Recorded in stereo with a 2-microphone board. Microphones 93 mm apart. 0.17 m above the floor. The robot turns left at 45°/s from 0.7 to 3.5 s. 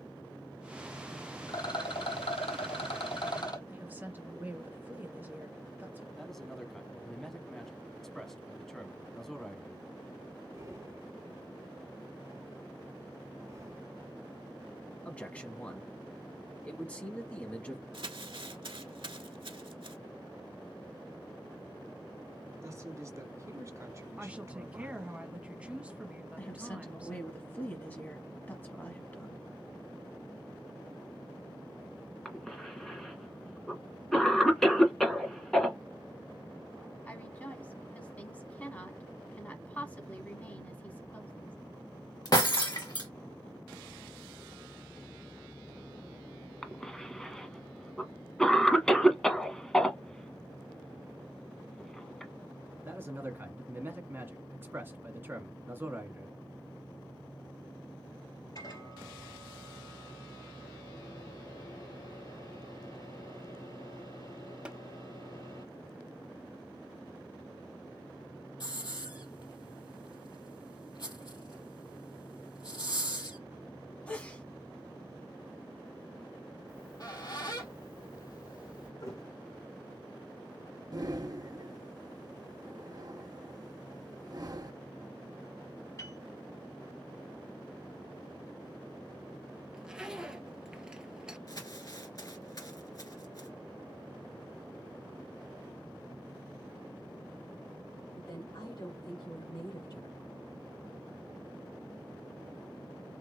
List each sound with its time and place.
1.5 s a rattle: 140° left, 1.2 m; by 3.6 s 45° left, 1.2 m
3.7 s a woman speaking: 20° right (ahead or behind), 1.9 m
6.2 s a man speaking: 5° left (ahead or behind), 1.0 m
10.5 s breathing: 35° right (ahead or behind), 1.0 m
15.1 s a man speaking: 15° left (ahead or behind), 1.1 m
17.9 s crumpling: 60° right (ahead or behind), 1.0 m
22.6 s a man speaking: 35° right (ahead or behind), 1.3 m
24.2 s a woman speaking: 15° right (ahead or behind), 1.0 m
26.4 s a woman speaking: 20° left (ahead or behind), 1.1 m
32.2 s a cough: 5° left (ahead or behind), 2.5 m
37.1 s a woman speaking: 15° left (ahead or behind), 1.3 m
42.2 s breaking glass: 45° left (ahead or behind), 2.5 m
46.6 s a cough: 5° left (ahead or behind), 1.2 m
52.9 s a man speaking: 25° right (ahead or behind), 1.6 m
58.5 s a microwave: 45° left (ahead or behind), 3 m
64.7 s tapping: 15° right (ahead or behind), 1.1 m
68.6 s a hiss: 55° left (ahead or behind), 3 m
74.1 s a sneeze: 15° left (ahead or behind), 1.4 m
76.7 s a squeak: 45° left (ahead or behind), 2.5 m
79.0 s a thud: 45° left (ahead or behind), 2.5 m
80.9 s breathing: 45° right (ahead or behind), 0.6 m
86.0 s a piano: 35° left (ahead or behind), 2.5 m
89.7 s a zipper: 10° right (ahead or behind), 1.3 m
91.5 s crumpling: 40° left (ahead or behind), 1.8 m
98.2 s a woman speaking: 55° left (ahead or behind), 2.5 m